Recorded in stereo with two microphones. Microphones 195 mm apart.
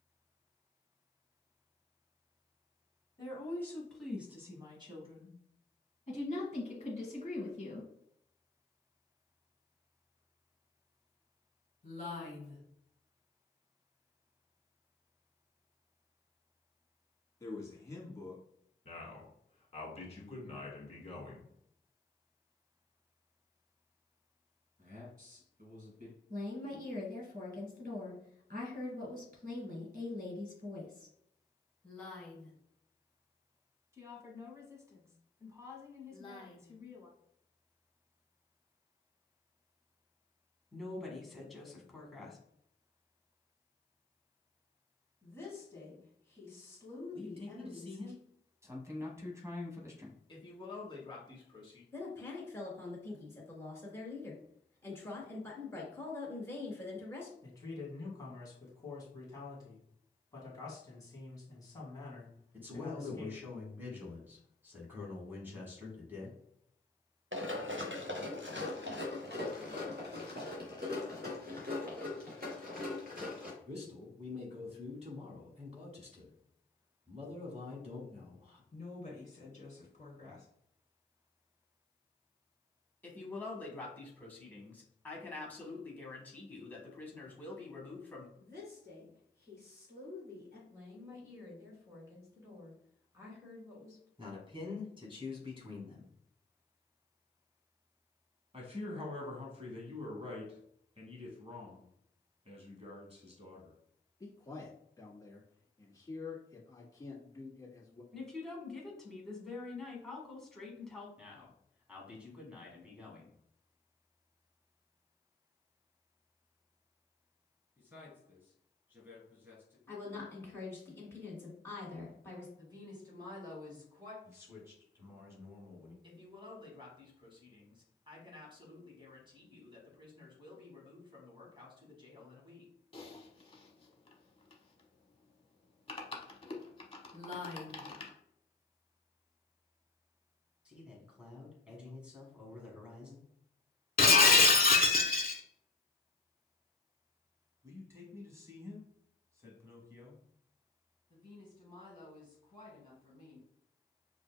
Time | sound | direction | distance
3.2 | a woman speaking | 25° left (ahead or behind) | 1.1 m
6.1 | a woman speaking | 35° left (ahead or behind) | 1.8 m
11.8 | a woman speaking | 35° left (ahead or behind) | 1.9 m
17.4 | a man speaking | 15° left (ahead or behind) | 1.5 m
18.9 | a man speaking | 35° left (ahead or behind) | 1.8 m
24.8 | a man speaking | 45° right (ahead or behind) | 1.9 m
26.3 | a woman speaking | 45° right (ahead or behind) | 1.7 m
31.8 | a woman speaking | 5° left (ahead or behind) | 1.9 m
33.9 | a woman speaking | 15° right (ahead or behind) | 1.2 m
36.1 | a woman speaking | 25° left (ahead or behind) | 1.1 m
40.7 | a woman speaking | centre (ahead or behind) | 1.2 m
45.2 | a woman speaking | 15° left (ahead or behind) | 1.6 m
47.1 | a man speaking | 30° right (ahead or behind) | 1.1 m
48.6 | a man speaking | 15° right (ahead or behind) | 1.0 m
50.3 | a woman speaking | 25° left (ahead or behind) | 1.6 m
51.9 | a woman speaking | 10° left (ahead or behind) | 1.9 m
57.4 | a man speaking | 20° left (ahead or behind) | 1.6 m
62.5 | a man speaking | 10° right (ahead or behind) | 1.5 m
67.3 | running footsteps | 80° right | 1.1 m
73.6 | a man speaking | 35° right (ahead or behind) | 1.3 m
78.7 | a woman speaking | 40° left (ahead or behind) | 2 m
83.0 | a woman speaking | 10° left (ahead or behind) | 1.1 m
88.4 | a woman speaking | 40° right (ahead or behind) | 1.2 m
90.7 | a woman speaking | 15° right (ahead or behind) | 2 m
94.2 | a man speaking | 25° right (ahead or behind) | 1.3 m
98.5 | a man speaking | 30° right (ahead or behind) | 1.2 m
104.2 | a man speaking | 15° left (ahead or behind) | 1.6 m
108.1 | a woman speaking | centre (ahead or behind) | 1.3 m
111.2 | a man speaking | 5° right (ahead or behind) | 1.4 m
117.8 | a man speaking | 10° right (ahead or behind) | 2 m
119.9 | a woman speaking | 15° left (ahead or behind) | 2 m
122.6 | a woman speaking | 20° right (ahead or behind) | 2.5 m
124.2 | a man speaking | 15° right (ahead or behind) | 1.8 m
126.0 | a woman speaking | 25° right (ahead or behind) | 1.5 m
132.9 | typing on a keyboard | 25° left (ahead or behind) | 0.7 m
137.1 | a woman speaking | 35° right (ahead or behind) | 1.9 m
140.7 | a man speaking | 5° right (ahead or behind) | 1.5 m
144.0 | breaking glass | 45° left (ahead or behind) | 0.7 m
147.6 | a man speaking | 15° right (ahead or behind) | 1.0 m
151.1 | a woman speaking | 25° left (ahead or behind) | 1.7 m